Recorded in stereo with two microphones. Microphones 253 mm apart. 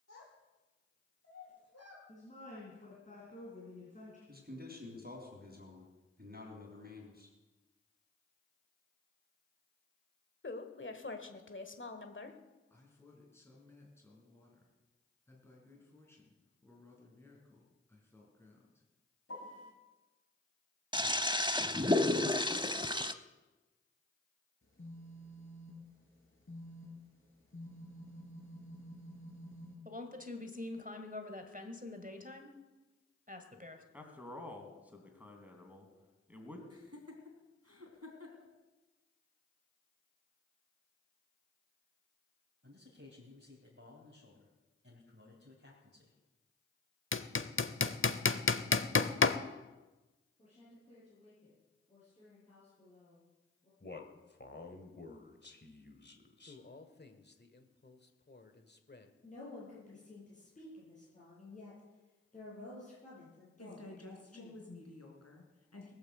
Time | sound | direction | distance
0.1 | a child speaking | 60° left (ahead or behind) | 7.5 m
2.1 | a woman speaking | 30° left (ahead or behind) | 3.5 m
4.3 | a man speaking | 40° right (ahead or behind) | 3 m
10.4 | a woman speaking | 50° left (ahead or behind) | 1.5 m
12.7 | a man speaking | 10° left (ahead or behind) | 4 m
19.3 | a piano | 65° left (ahead or behind) | 2.5 m
20.9 | a toilet flushing | 20° right (ahead or behind) | 0.6 m
24.6 | a phone buzzing | 50° left (ahead or behind) | 4 m
29.9 | a woman speaking | 35° right (ahead or behind) | 1.7 m
33.9 | a man speaking | 5° right (ahead or behind) | 3 m
36.7 | laughter | 70° right (ahead or behind) | 3.5 m
42.6 | a man speaking | 55° right (ahead or behind) | 2.5 m
47.1 | hammering | 55° left (ahead or behind) | 0.7 m
50.4 | a woman speaking | 25° left (ahead or behind) | 9 m
53.8 | a man speaking | 45° left (ahead or behind) | 2 m
56.5 | a man speaking | 40° left (ahead or behind) | 1.5 m
59.2 | a woman speaking | 30° left (ahead or behind) | 8 m
63.6 | a woman speaking | 75° left (ahead or behind) | 4 m